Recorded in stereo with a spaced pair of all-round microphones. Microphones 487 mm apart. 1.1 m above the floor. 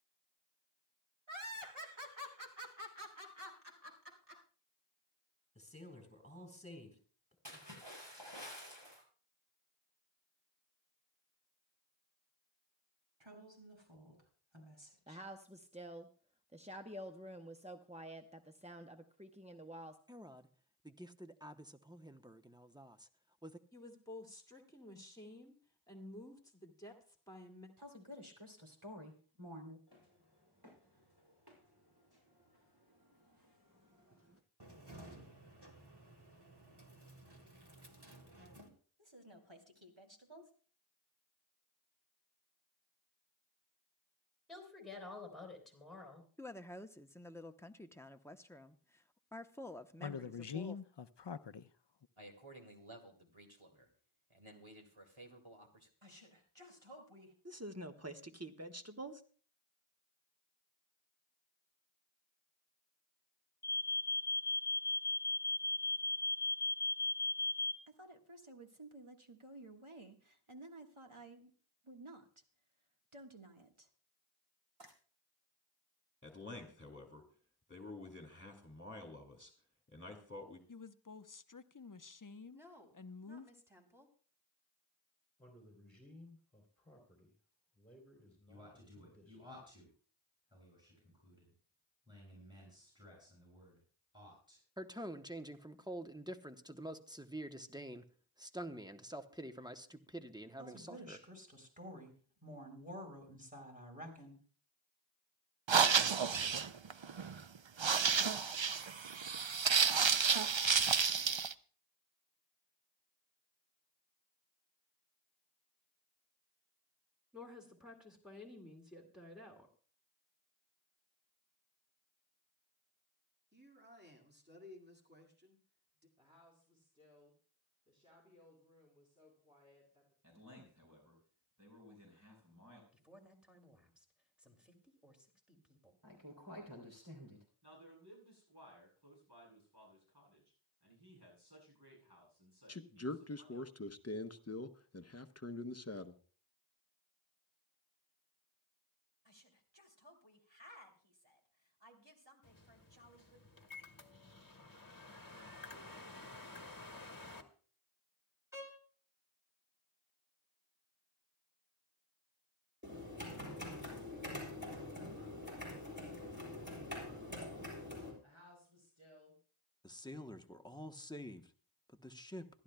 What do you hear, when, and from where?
1.3 s laughter: 70° right (ahead or behind), 2 m; by 4.4 s 25° right (ahead or behind), 4.5 m
5.5 s a man speaking: 15° left (ahead or behind), 4 m
7.5 s a splash: 60° right (ahead or behind), 8 m
13.2 s a woman speaking: 65° right (ahead or behind), 6.5 m
15.1 s a woman speaking: 15° right (ahead or behind), 0.6 m
20.1 s a woman speaking: 10° right (ahead or behind), 0.7 m
23.7 s a woman speaking: 5° left (ahead or behind), 2.5 m
27.8 s a woman speaking: 85° right, 3 m
29.9 s footsteps: 50° right (ahead or behind), 8 m; by 34.4 s 25° right (ahead or behind), 1.5 m
34.6 s a cupboard door: 55° right (ahead or behind), 1.8 m
39.0 s a woman speaking: 65° right (ahead or behind), 2.5 m
44.5 s a woman speaking: centre (ahead or behind), 4 m
46.4 s a woman speaking: 5° left (ahead or behind), 0.7 m
50.0 s a man speaking: 60° left (ahead or behind), 0.5 m
52.2 s a man speaking: 75° right (ahead or behind), 2 m
56.0 s a woman speaking: 85° right, 4.5 m
57.5 s a woman speaking: 30° right (ahead or behind), 1.0 m
63.6 s an alarm: 35° left (ahead or behind), 1.4 m
67.9 s a woman speaking: 80° right, 1.6 m
74.8 s frying: 90° right, 2 m
76.2 s a man speaking: 25° left (ahead or behind), 2.0 m
80.7 s a woman speaking: 40° left (ahead or behind), 0.6 m
82.5 s a woman speaking: 5° right (ahead or behind), 2.5 m
85.4 s a man speaking: 5° left (ahead or behind), 3 m
88.5 s a man speaking: 10° right (ahead or behind), 6 m
94.8 s a man speaking: 10° right (ahead or behind), 0.8 m
100.6 s a woman speaking: 15° right (ahead or behind), 4 m
105.7 s breathing: 65° right (ahead or behind), 0.5 m
117.3 s a woman speaking: centre (ahead or behind), 2 m
123.5 s a man speaking: 20° right (ahead or behind), 2 m
126.2 s a woman speaking: 10° right (ahead or behind), 3.5 m
130.2 s a man speaking: 40° right (ahead or behind), 4.5 m
132.9 s a man speaking: centre (ahead or behind), 2.5 m
136.0 s a man speaking: 60° right (ahead or behind), 3 m
137.6 s a man speaking: 50° right (ahead or behind), 8.5 m
142.7 s a man speaking: 30° left (ahead or behind), 0.7 m
149.2 s a woman speaking: 60° right (ahead or behind), 3 m
152.4 s a microwave: 45° left (ahead or behind), 1.1 m
158.5 s a violin: 5° right (ahead or behind), 3 m
162.8 s typing on a keyboard: 20° right (ahead or behind), 5.5 m
168.2 s a woman speaking: 70° right (ahead or behind), 5.5 m
169.8 s a man speaking: 10° left (ahead or behind), 0.8 m